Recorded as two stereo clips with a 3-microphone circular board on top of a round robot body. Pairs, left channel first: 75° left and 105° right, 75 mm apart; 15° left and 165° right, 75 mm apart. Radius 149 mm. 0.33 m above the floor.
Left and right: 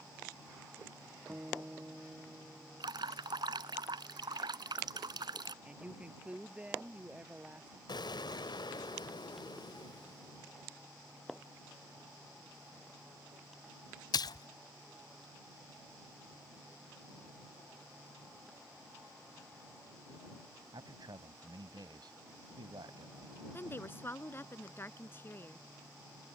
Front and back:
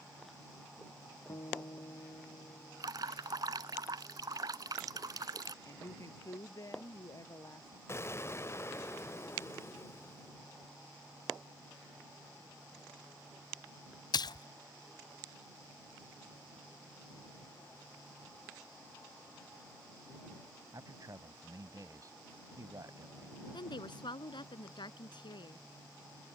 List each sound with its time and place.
1.3 s a guitar: 30° right
2.8 s dripping: 130° right
5.7 s a woman speaking: 30° right
7.9 s an explosion: 70° left
14.1 s a splash: 45° left
20.7 s a man speaking: 125° right
23.5 s a woman speaking: 15° left